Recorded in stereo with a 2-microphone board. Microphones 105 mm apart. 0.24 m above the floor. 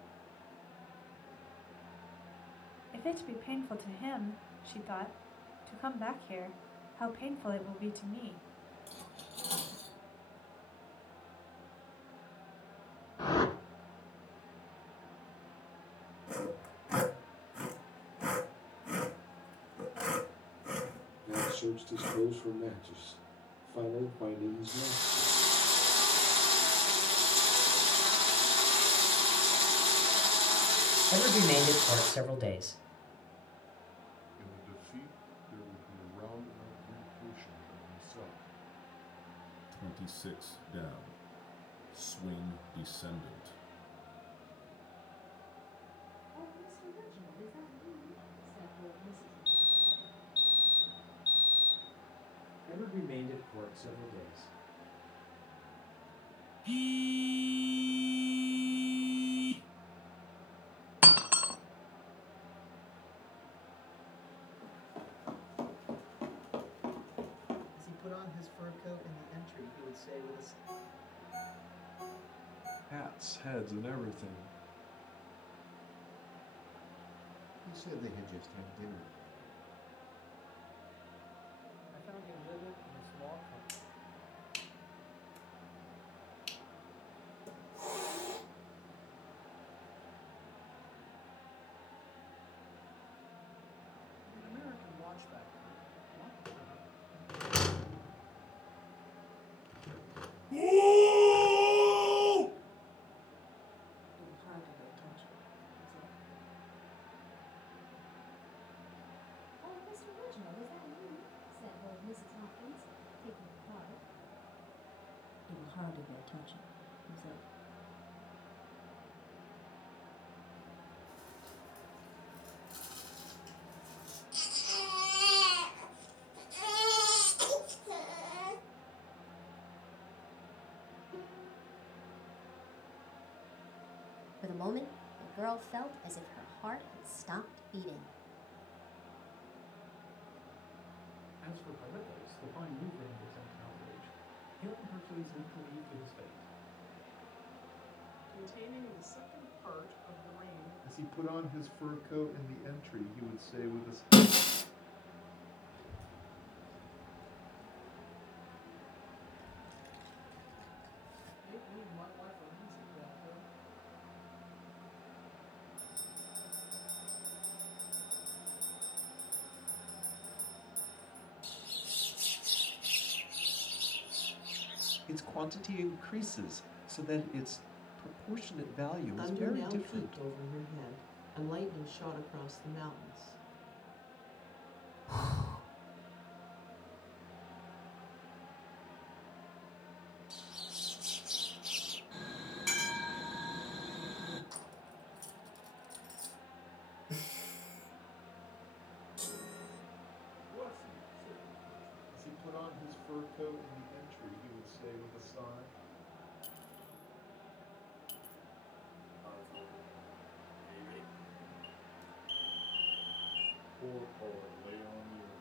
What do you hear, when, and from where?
2.9 s a woman speaking: 15° left (ahead or behind), 1.0 m
8.9 s cutlery clinking: 80° right, 3.5 m
13.2 s a whoosh: 35° left (ahead or behind), 1.5 m
16.3 s sawing: 10° right (ahead or behind), 2.5 m
21.2 s a man speaking: 70° right (ahead or behind), 6 m
24.7 s a drill: 65° right (ahead or behind), 3.5 m
31.1 s a man speaking: 5° right (ahead or behind), 1.6 m
34.4 s a man speaking: 15° right (ahead or behind), 0.9 m
39.7 s a man speaking: 30° left (ahead or behind), 1.7 m
46.3 s a woman speaking: 25° right (ahead or behind), 2 m
49.5 s a fire alarm: 35° left (ahead or behind), 2.5 m
52.7 s a man speaking: 55° right (ahead or behind), 3 m
56.6 s a phone buzzing: 75° right (ahead or behind), 5 m
61.0 s breaking glass: 20° right (ahead or behind), 0.8 m
64.6 s running footsteps: 60° right (ahead or behind), 4 m; by 67.7 s 85° right, 3 m
67.8 s a man speaking: 40° right (ahead or behind), 2.5 m
70.7 s a ringtone: 85° right, 6 m
72.9 s a man speaking: 10° right (ahead or behind), 1.4 m
77.7 s a man speaking: 40° right (ahead or behind), 2 m
81.9 s a man speaking: 20° left (ahead or behind), 1.1 m
83.7 s a finger snap: 5° left (ahead or behind), 2 m
87.5 s a hiss: 25° right (ahead or behind), 2.5 m
94.3 s a man speaking: 30° right (ahead or behind), 1.4 m
96.5 s a rattle: 5° left (ahead or behind), 0.6 m
100.5 s a scream: 5° right (ahead or behind), 3 m
104.2 s a woman speaking: 55° right (ahead or behind), 3 m
109.6 s a woman speaking: 75° right (ahead or behind), 6 m
115.5 s a woman speaking: 50° left (ahead or behind), 1.9 m
120.6 s chewing: 45° right (ahead or behind), 3 m
124.3 s a baby crying: 45° right (ahead or behind), 3 m
131.1 s a piano: 75° right (ahead or behind), 4.5 m
134.4 s a woman speaking: 25° right (ahead or behind), 1.2 m
141.4 s a man speaking: 15° right (ahead or behind), 1.7 m
148.3 s a woman speaking: 25° left (ahead or behind), 2.5 m
150.8 s a man speaking: 20° left (ahead or behind), 1.1 m
154.1 s breaking glass: 50° left (ahead or behind), 1.6 m
155.7 s a child speaking: 20° right (ahead or behind), 1.3 m
161.4 s a woman speaking: 75° right (ahead or behind), 4 m
165.8 s a bell: 45° right (ahead or behind), 3 m
171.4 s a bird: 15° left (ahead or behind), 0.9 m
175.1 s a man speaking: 10° left (ahead or behind), 1.1 m
179.2 s a woman speaking: 30° right (ahead or behind), 1.7 m
185.1 s breathing: 25° left (ahead or behind), 1.5 m
190.3 s a bird: 5° right (ahead or behind), 0.7 m
192.1 s a bell: 5° right (ahead or behind), 1.8 m
194.5 s keys jangling: 40° right (ahead or behind), 1.2 m
197.1 s breathing: 35° right (ahead or behind), 2.5 m
199.2 s a chime: 55° right (ahead or behind), 2.5 m
200.5 s a man speaking: 65° right (ahead or behind), 5.5 m
202.1 s a man speaking: 75° right (ahead or behind), 6.5 m
206.4 s a clink: 35° left (ahead or behind), 1.1 m
209.2 s an alarm: 25° right (ahead or behind), 1.3 m
213.6 s a man speaking: 45° right (ahead or behind), 4.5 m